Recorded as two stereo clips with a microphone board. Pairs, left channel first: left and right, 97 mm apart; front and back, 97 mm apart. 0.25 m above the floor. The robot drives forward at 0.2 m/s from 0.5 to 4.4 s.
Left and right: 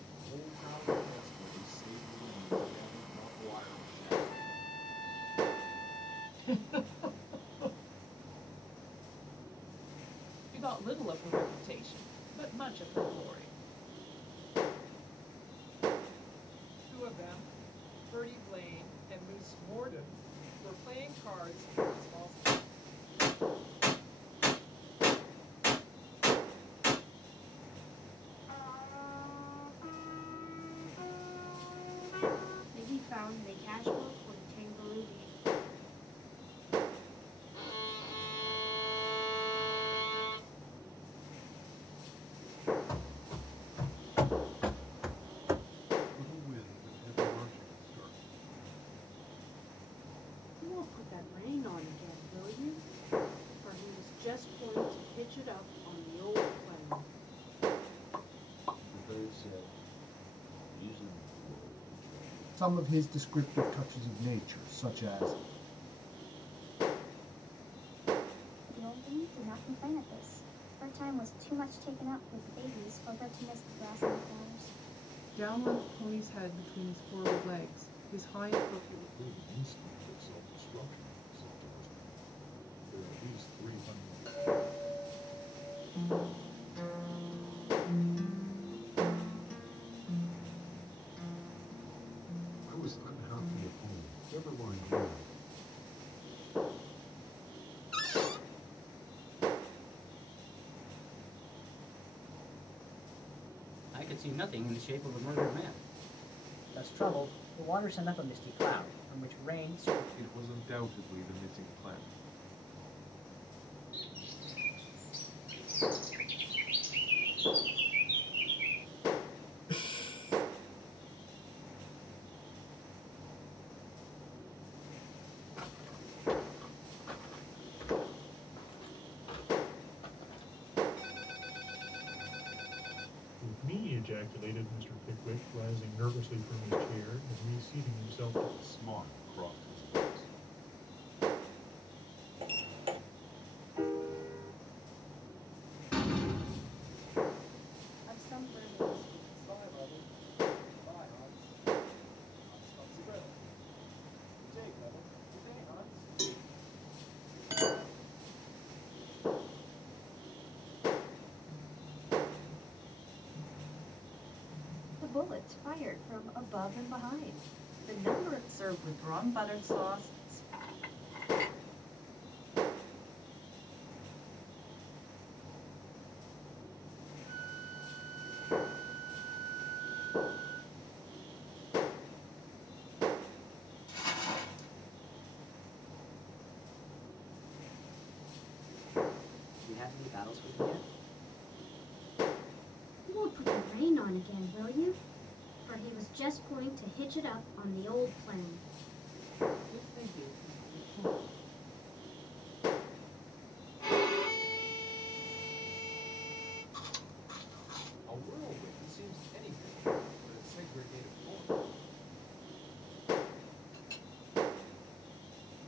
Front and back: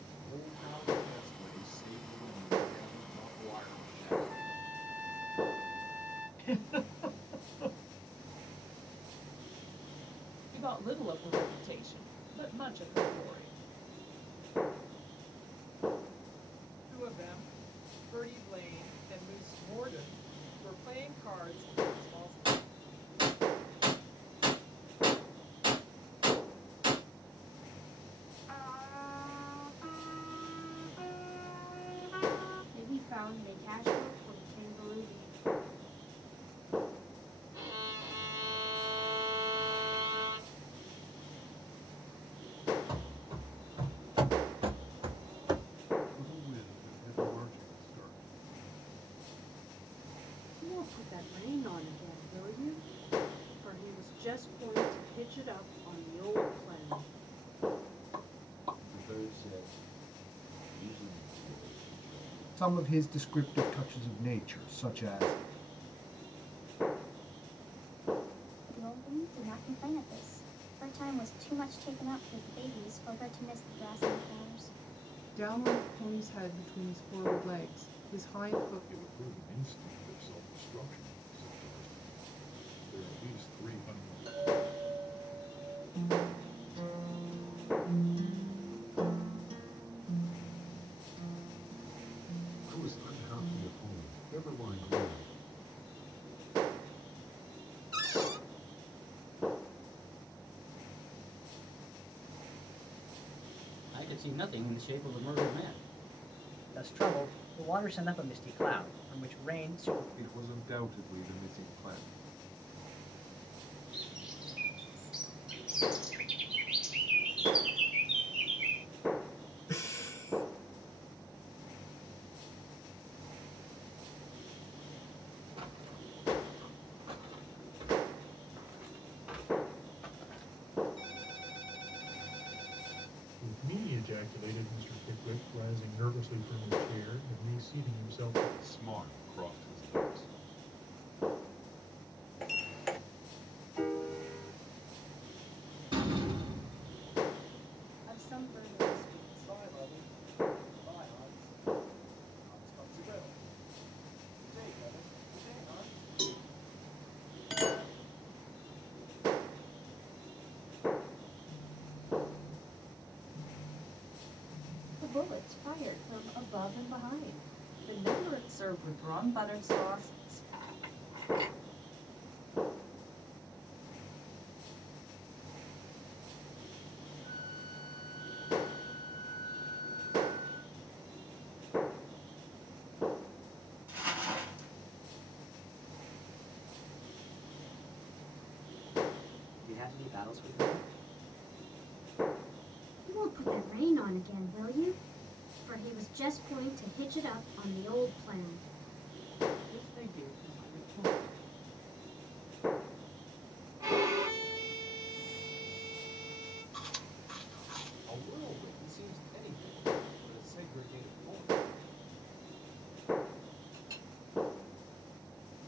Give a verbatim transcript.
whole power electrical is saving money by having enough wire on that. We got little of her reputation, but much of her glory. Two of them, Bertie Lane and Moose Morden, were playing cards in a small space. He found a cash book for the kangaroo game. With a wind and heavy marching started. You won't put that rain on again, will you? For he was just going to hitch it up on the old plan. The bird said, usually the world is in trouble. Some of his descriptive touches of nature, such as the old woman did not complain at this. Her time was too much taken up with the babies for her to miss the grass and the flowers. Down went the pony's head between his forward legs. His hind foot... You appear an instinct of self-destruction, said Tarzan. There are at least three honeymoon... I was unhappy at home. Never mind when. I could see nothing in the shape of a murdered man. Thus troubled, the water sent up a misty cloud, from which rain soon... It was undoubtedly the missing planet. Me, ejaculated Mister Pickwick, rising nervously from his chair and reseating himself. A smile crossed his lips. I've some very nice sweets. Bye, Mother. Bye, Hans. Hans comes to go. Good day, Bevin. Good day, Hans. Bullets fired from above and behind. The number it's served with rum butter sauce. Have you had any battles with him yet? You won't put that rain on again, will you? For he was just going to hitch it up on the old plan. This they did as I have told. A whirlwind seems anything but a segregated force.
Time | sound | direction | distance
0.2 | a man speaking | 65° left | 2.5 m
4.3 | a trumpet | 105° left | 0.6 m
6.4 | a giggle | 65° left | 0.9 m
10.5 | a woman speaking | 155° left | 1.3 m
16.9 | a woman speaking | 140° left | 1.3 m
22.4 | a gunshot | 160° left | 2.5 m
28.5 | a trumpet | 85° left | 0.8 m
32.7 | a man speaking | straight behind | 1.8 m
37.5 | a violin | 135° left | 3 m
42.9 | running footsteps | 140° left | 1.8 m
46.2 | a man speaking | 155° right | 1.5 m
50.6 | a woman speaking | 130° left | 3 m
56.9 | a pop | 165° left | 2 m
58.8 | a man speaking | 120° left | 2.5 m
62.6 | a man speaking | 75° right | 1.2 m
68.7 | a woman speaking | 100° right | 1.3 m
75.4 | a woman speaking | 45° left | 1.1 m
78.9 | a man speaking | 65° left | 1.9 m
84.2 | a chime | 160° left | 1.9 m
86.0 | a guitar | 170° left | 0.8 m
92.7 | a man speaking | 125° left | 2.5 m
97.9 | a cupboard door | 165° left | 1.8 m
103.9 | a man speaking | 170° right | 1.9 m
106.8 | a man speaking | 75° left | 1.1 m
110.2 | a man speaking | 170° right | 1.2 m
113.9 | a bird | 115° right | 1.2 m
119.7 | breathing | 60° left | 0.5 m
125.6 | footsteps | 175° right | 2.0 m
131.0 | a ringtone | 170° right | 2 m
133.4 | a man speaking | 160° left | 2.5 m
138.6 | a man speaking | 85° left | 1.8 m
142.4 | a sliding door | 90° right | 0.6 m
143.8 | a piano | 80° right | 1.5 m
145.9 | a door slam | 165° left | 1.5 m
148.1 | a woman speaking | 130° left | 3 m
149.4 | a man speaking | 125° left | 2 m
156.2 | a cowbell | 145° left | 2.5 m
157.5 | a clink | 95° right | 1.1 m
161.3 | a phone buzzing | 115° left | 2.5 m
165.0 | a woman speaking | straight behind | 2.5 m
168.5 | a woman speaking | 155° right | 1.5 m
170.5 | a clink | 155° left | 2.5 m
177.2 | a flute | 175° right | 2.5 m
183.9 | crumpling | 115° left | 2.5 m
189.7 | a man speaking | 130° left | 1.9 m
193.1 | a woman speaking | 130° left | 3 m
199.7 | a woman speaking | 115° left | 1.6 m
203.8 | a violin | 130° left | 1.0 m
206.7 | chewing | 80° left | 1.1 m
208.1 | a man speaking | 170° left | 2.0 m
213.7 | a clink | 135° left | 2.5 m